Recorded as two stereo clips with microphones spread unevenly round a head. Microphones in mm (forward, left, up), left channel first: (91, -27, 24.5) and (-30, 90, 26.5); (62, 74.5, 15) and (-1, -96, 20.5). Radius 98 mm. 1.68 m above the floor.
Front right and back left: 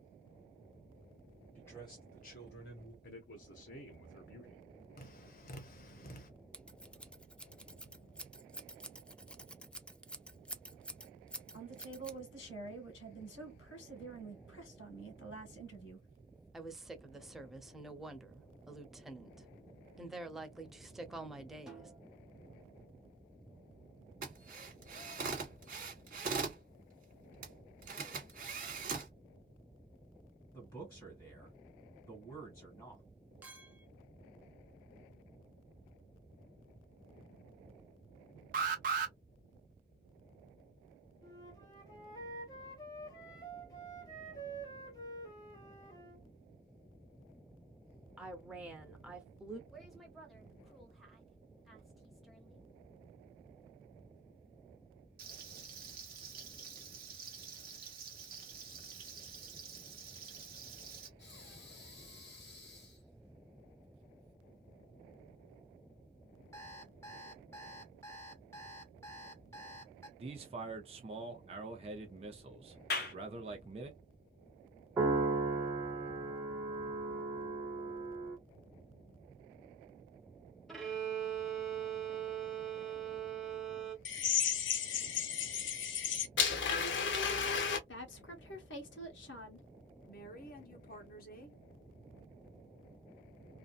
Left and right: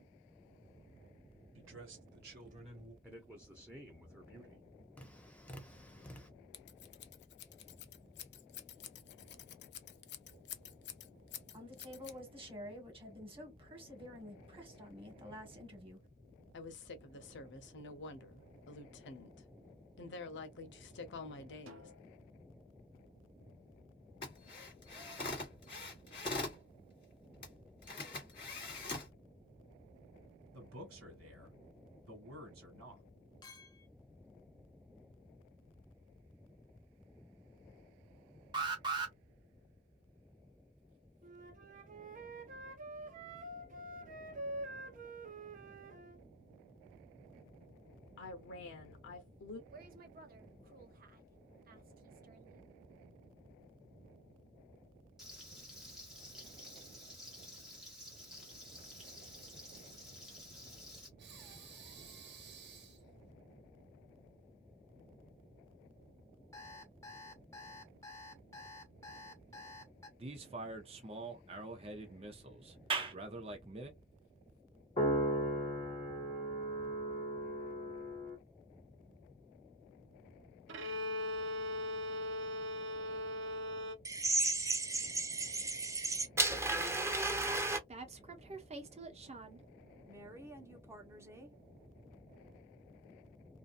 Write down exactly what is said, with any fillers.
He dressed the children in... And it was the same with her beauty. On the table was the sherry, which had been so perseveringly pressed on me at the last interview. I was sick of the service, and no wonder, a lieutenant. And they're likely to stick all my days. The books are there, the words are not. I ran, I flew... Where is my brother, cruel hag? Asked he sternly. These fired small arrow-headed missiles, rather like minute... Babs scrubbed her face till it shone. Mary and you partners, eh?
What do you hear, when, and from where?
1.6 s a man speaking: 125° right, 1.5 m; by 2.9 s 40° right, 1.2 m
3.0 s a man speaking: 25° right, 0.6 m
5.0 s tapping: 15° right, 0.7 m
6.5 s scissors: 40° left, 0.5 m
11.5 s a woman speaking: 50° right, 1.4 m
16.5 s a woman speaking: 45° left, 0.7 m
21.7 s a snare drum: 135° right, 0.7 m
24.2 s a drill: 125° left, 1.6 m
30.5 s a man speaking: 120° right, 1.6 m
33.4 s a clink: 75° left, 0.5 m
38.5 s an alarm: straight behind, 0.7 m
41.2 s a flute: 105° right, 0.7 m
48.2 s a woman speaking: 50° left, 0.6 m
49.7 s a woman speaking: 135° right, 0.7 m
55.2 s frying: 165° left, 1.0 m
61.2 s breathing: 85° right, 1.1 m
66.5 s an alarm clock: 10° left, 0.9 m
70.2 s a man speaking: 165° right, 0.5 m
72.9 s a clap: 55° right, 0.6 m
75.0 s a piano: 90° left, 1.1 m
80.7 s a violin: 130° right, 0.5 m
84.0 s a drill: 35° right, 0.5 m
86.4 s a blender: 35° right, 0.6 m
87.9 s a woman speaking: 60° right, 0.9 m
90.1 s a woman speaking: 40° right, 0.7 m